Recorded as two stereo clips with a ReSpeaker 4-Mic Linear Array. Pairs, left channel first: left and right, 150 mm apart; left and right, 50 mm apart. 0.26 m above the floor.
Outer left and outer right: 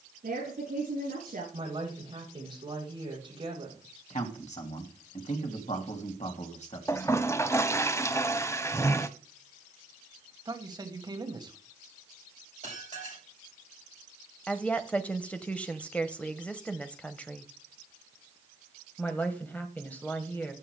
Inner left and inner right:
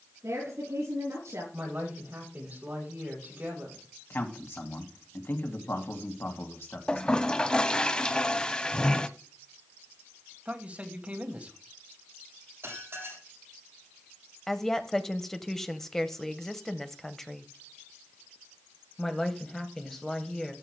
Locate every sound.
0.2 s a woman speaking: 75° right (ahead or behind), 6.5 m
1.5 s a woman speaking: 35° right (ahead or behind), 8.5 m
4.1 s a man speaking: 55° left (ahead or behind), 2.5 m
6.9 s a toilet flushing: 20° left (ahead or behind), 0.7 m
10.4 s a man speaking: 30° right (ahead or behind), 1.7 m
12.6 s dishes clattering: 55° right (ahead or behind), 8.5 m
14.5 s a woman speaking: 10° left (ahead or behind), 0.9 m
19.0 s a woman speaking: 10° left (ahead or behind), 1.6 m